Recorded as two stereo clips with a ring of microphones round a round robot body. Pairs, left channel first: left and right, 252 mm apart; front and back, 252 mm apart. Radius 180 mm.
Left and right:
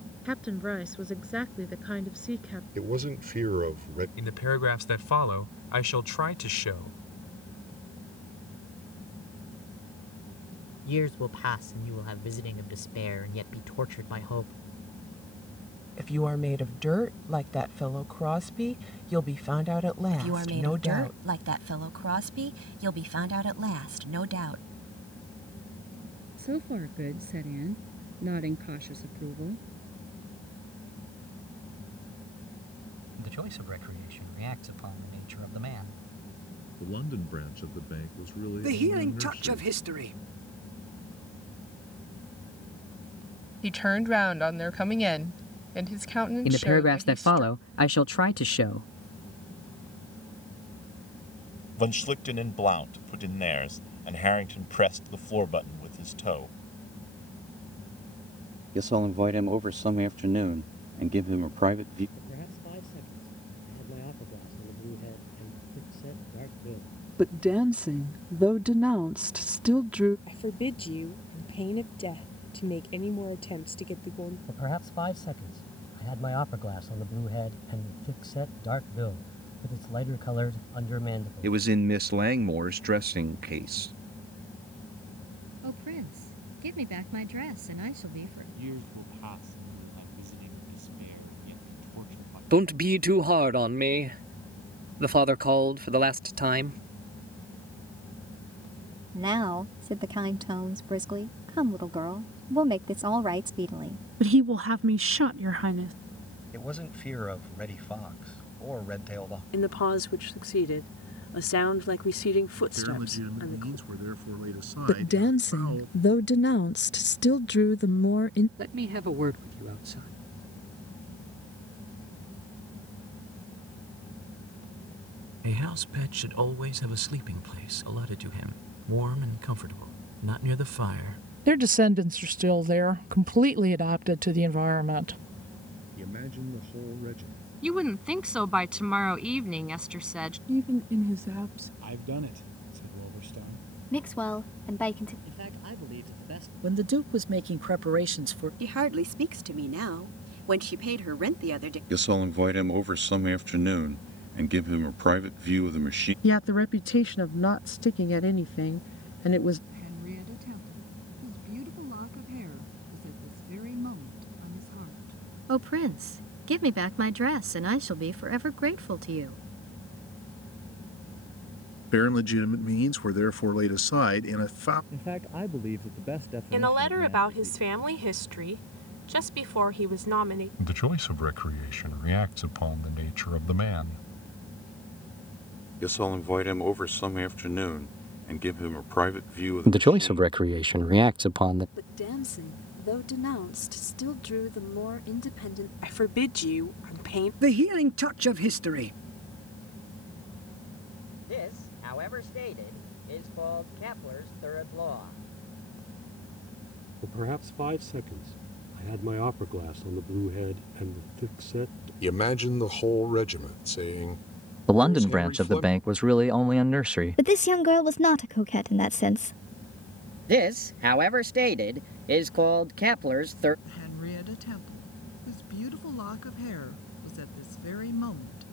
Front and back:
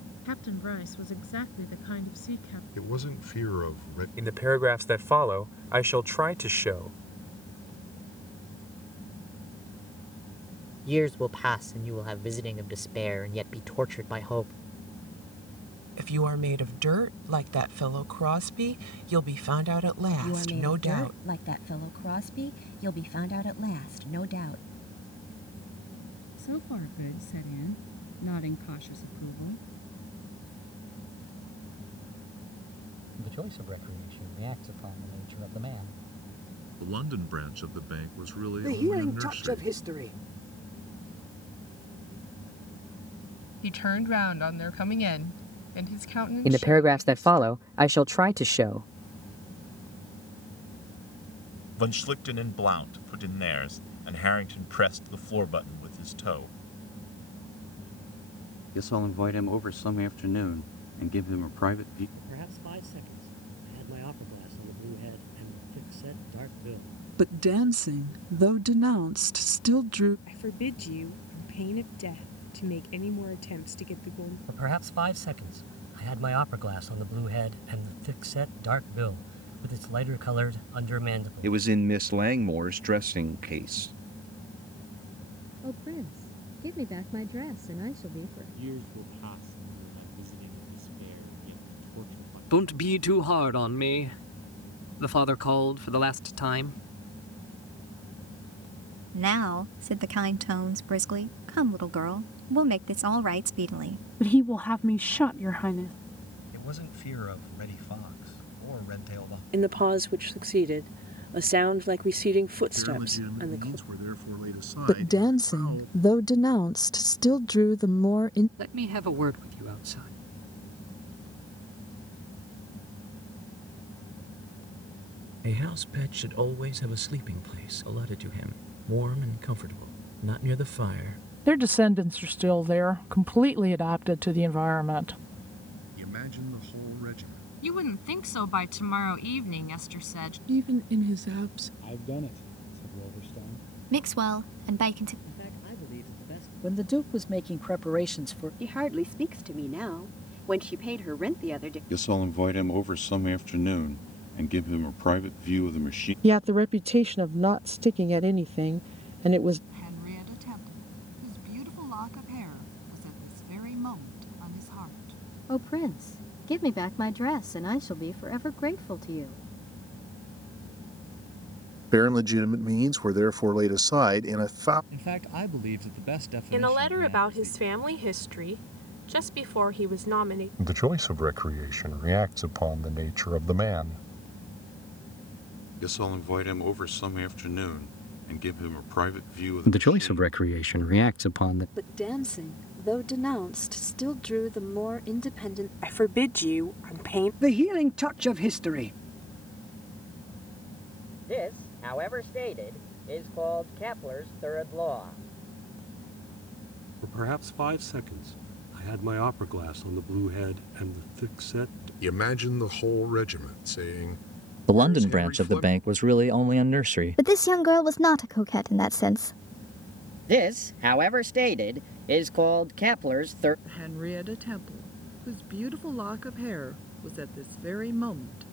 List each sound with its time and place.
0.2 s a woman speaking: 5° right
2.8 s a man speaking: 35° right
4.2 s a man speaking: 100° left
10.9 s a man speaking: 90° left
16.0 s a woman speaking: straight behind
20.1 s a woman speaking: 65° right
26.4 s a woman speaking: 40° right
33.2 s a man speaking: 105° right
36.8 s a man speaking: 160° left
38.6 s a man speaking: 100° right
43.6 s a woman speaking: straight ahead
46.5 s a man speaking: 105° left
51.8 s a man speaking: 30° left
58.8 s a man speaking: 30° right
62.2 s a man speaking: 160° left
67.2 s a woman speaking: 175° right
70.3 s a woman speaking: 20° left
74.5 s a man speaking: 170° left
81.4 s a man speaking: 130° right
85.6 s a woman speaking: 100° right
88.5 s a man speaking: 125° right
92.5 s a man speaking: 35° right
99.1 s a woman speaking: 165° right
104.2 s a woman speaking: 80° right
106.5 s a man speaking: 5° left
109.5 s a woman speaking: 125° left
112.8 s a man speaking: 140° right
114.9 s a woman speaking: 70° left
118.6 s a man speaking: 150° right
125.4 s a man speaking: 125° right
131.5 s a woman speaking: 100° right
136.0 s a man speaking: 160° right
137.6 s a woman speaking: 5° right
140.5 s a woman speaking: 165° right
141.8 s a man speaking: 75° right
143.9 s a woman speaking: 175° left
145.2 s a man speaking: 65° right
146.6 s a man speaking: 90° right
148.6 s a woman speaking: 95° right
151.9 s a man speaking: 60° right
156.2 s a woman speaking: 120° left
159.7 s a woman speaking: 155° right
165.5 s a woman speaking: 75° right
171.9 s a man speaking: 105° left
174.9 s a man speaking: 175° right
176.5 s a woman speaking: 130° right
180.6 s a man speaking: 105° left
185.8 s a man speaking: 10° left
189.7 s a man speaking: 20° right
191.8 s a woman speaking: 85° left
195.8 s a woman speaking: 80° left
197.4 s a man speaking: 95° right
201.3 s a man speaking: 85° left
207.0 s a man speaking: 155° right
212.0 s a man speaking: 25° left
214.7 s a man speaking: 170° right
217.2 s a woman speaking: 65° left
220.3 s a man speaking: 130° right
223.7 s a woman speaking: 95° left